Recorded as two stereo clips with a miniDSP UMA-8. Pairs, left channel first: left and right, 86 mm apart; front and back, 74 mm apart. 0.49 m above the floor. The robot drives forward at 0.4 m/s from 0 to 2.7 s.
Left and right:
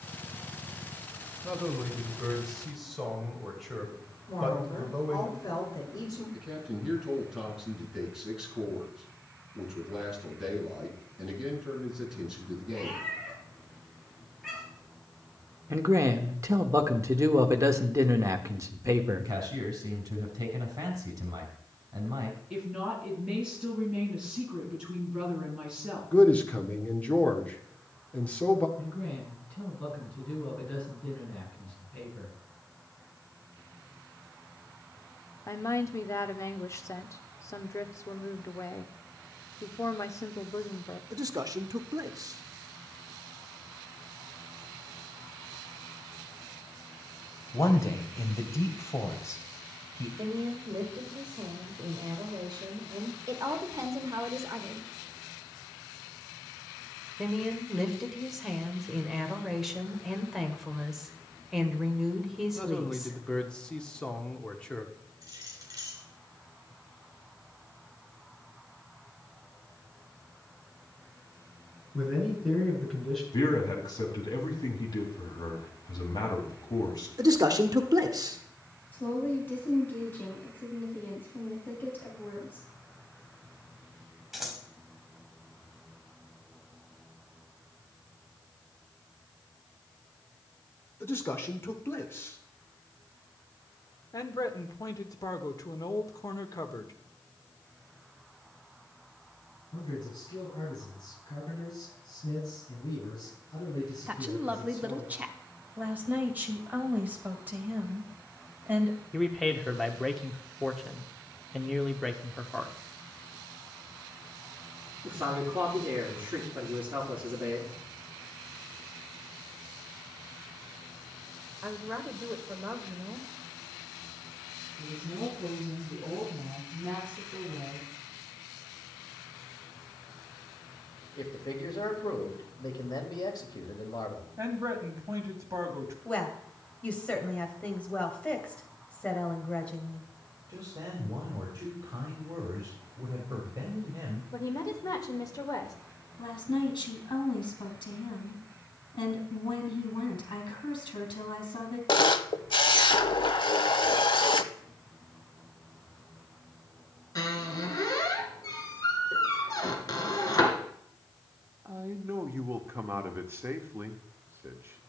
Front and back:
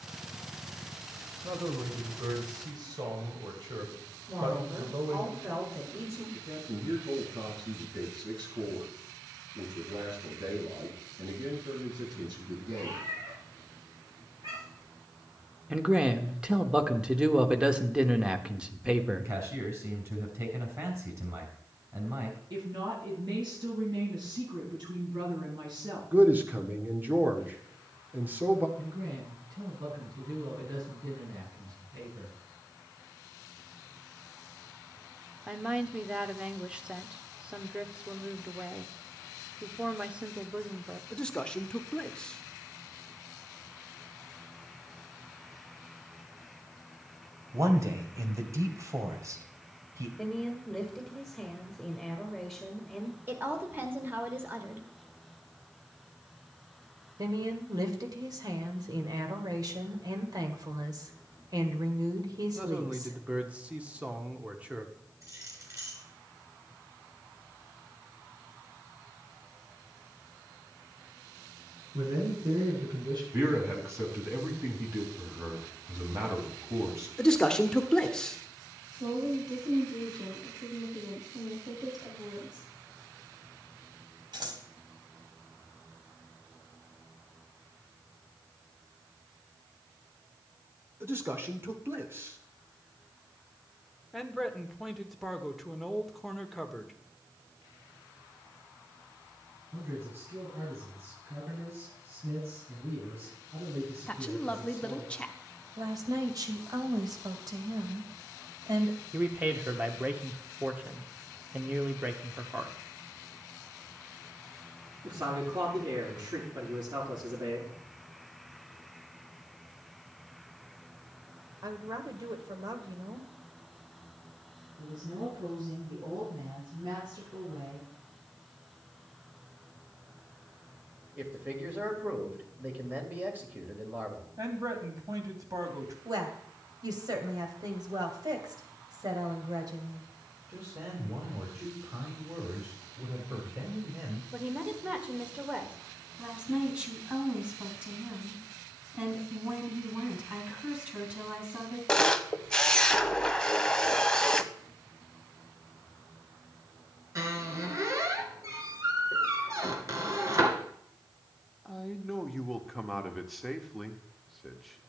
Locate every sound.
1.4 s a man speaking: straight behind, 2.5 m
4.3 s a woman speaking: 135° left, 7 m
6.3 s a man speaking: 175° right, 5 m
12.7 s a cat meowing: straight behind, 6 m
15.7 s a man speaking: 110° right, 1.1 m
19.2 s a man speaking: 130° right, 4 m
22.5 s a woman speaking: 170° right, 5 m
26.1 s a man speaking: 145° left, 1.5 m
28.8 s a man speaking: 160° left, 7 m
35.5 s a woman speaking: 115° left, 0.8 m
41.1 s a man speaking: 75° right, 0.9 m
47.5 s a man speaking: 140° left, 1.9 m
50.2 s a woman speaking: 90° right, 1.5 m
53.3 s a woman speaking: 125° right, 1.7 m
57.2 s a woman speaking: 175° right, 2.0 m
62.5 s a man speaking: 145° left, 1.3 m
65.2 s keys jangling: 135° right, 3.5 m
71.9 s a man speaking: 175° left, 6.5 m
73.3 s a man speaking: 130° left, 3.5 m
77.2 s a man speaking: 80° right, 1.1 m
78.9 s a woman speaking: 155° left, 3 m
84.3 s scissors: straight behind, 2.0 m
91.0 s a man speaking: 140° left, 1.9 m
94.1 s a man speaking: 90° left, 1.3 m
99.7 s a man speaking: 125° left, 7.5 m
104.1 s a woman speaking: 50° right, 1.1 m
105.8 s a woman speaking: 155° right, 2 m
109.1 s a man speaking: straight behind, 1.1 m
115.0 s a man speaking: 155° right, 7.5 m
121.6 s a woman speaking: 160° right, 1.5 m
124.8 s a woman speaking: straight behind, 6 m
131.2 s a man speaking: 115° left, 2.5 m
134.4 s a man speaking: 140° right, 2.5 m
136.1 s a woman speaking: 165° left, 2 m
140.5 s a man speaking: 130° right, 3 m
144.3 s a woman speaking: 110° left, 2.0 m
146.2 s a woman speaking: 110° left, 4 m
151.9 s a camera shutter: 80° left, 0.6 m
157.2 s a squeak: 135° left, 2 m
161.7 s a man speaking: 90° right, 1.1 m